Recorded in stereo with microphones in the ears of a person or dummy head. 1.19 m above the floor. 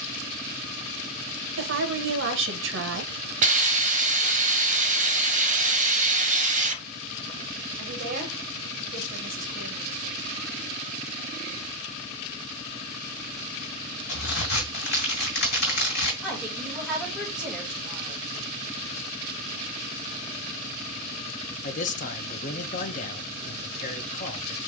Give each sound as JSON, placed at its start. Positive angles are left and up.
{"t": 1.6, "sound": "a woman speaking", "side_deg": -70, "distance_m": 1.1}
{"t": 3.4, "sound": "a hiss", "side_deg": -45, "distance_m": 0.9}
{"t": 7.8, "sound": "a woman speaking", "side_deg": -50, "distance_m": 1.9}
{"t": 14.1, "sound": "a crack", "side_deg": 60, "distance_m": 2.0}
{"t": 16.2, "sound": "a woman speaking", "side_deg": -5, "distance_m": 1.8}
{"t": 21.6, "sound": "a man speaking", "side_deg": 35, "distance_m": 0.6}